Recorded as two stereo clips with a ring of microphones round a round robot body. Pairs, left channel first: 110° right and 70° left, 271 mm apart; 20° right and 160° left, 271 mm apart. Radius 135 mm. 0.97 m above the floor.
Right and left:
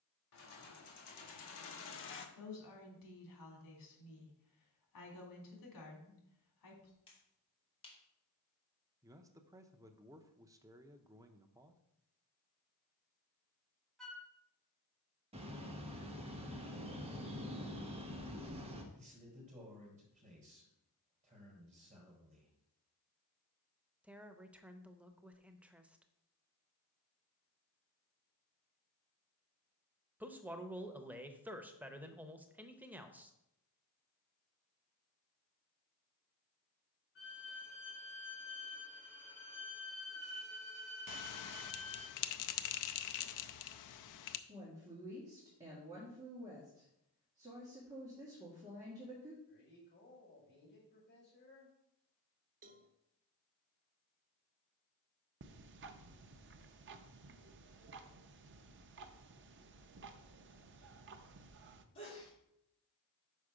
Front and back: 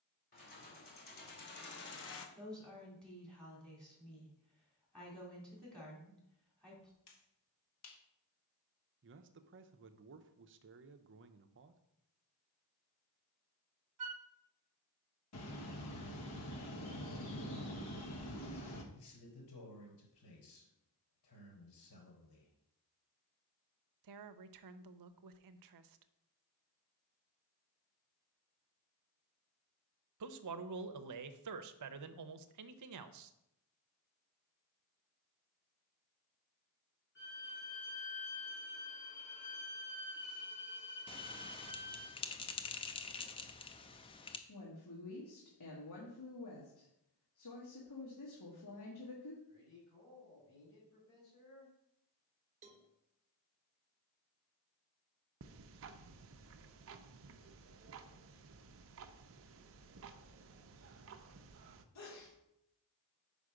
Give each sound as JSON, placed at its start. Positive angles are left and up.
{"t": 0.3, "sound": "keys jangling", "azimuth_deg": -80, "distance_m": 2.0}
{"t": 2.4, "sound": "a woman speaking", "azimuth_deg": -110, "distance_m": 3.0}
{"t": 7.1, "sound": "a finger snap", "azimuth_deg": -45, "distance_m": 1.7}
{"t": 9.0, "sound": "a man speaking", "azimuth_deg": 140, "distance_m": 0.6}
{"t": 14.0, "sound": "a flute", "azimuth_deg": 160, "distance_m": 0.8}
{"t": 15.3, "sound": "a bird", "azimuth_deg": 0, "distance_m": 1.1}
{"t": 18.9, "sound": "a man speaking", "azimuth_deg": 5, "distance_m": 4.0}
{"t": 24.0, "sound": "a woman speaking", "azimuth_deg": 155, "distance_m": 0.6}
{"t": 30.2, "sound": "a man speaking", "azimuth_deg": 150, "distance_m": 0.7}
{"t": 37.1, "sound": "a violin", "azimuth_deg": -70, "distance_m": 4.5}
{"t": 41.1, "sound": "a bell", "azimuth_deg": -95, "distance_m": 0.5}
{"t": 44.5, "sound": "a woman speaking", "azimuth_deg": -10, "distance_m": 1.6}
{"t": 49.5, "sound": "a man speaking", "azimuth_deg": -60, "distance_m": 4.5}
{"t": 52.6, "sound": "a cowbell", "azimuth_deg": 110, "distance_m": 0.7}
{"t": 55.4, "sound": "ticking", "azimuth_deg": 115, "distance_m": 0.5}
{"t": 62.0, "sound": "a sneeze", "azimuth_deg": -45, "distance_m": 2.5}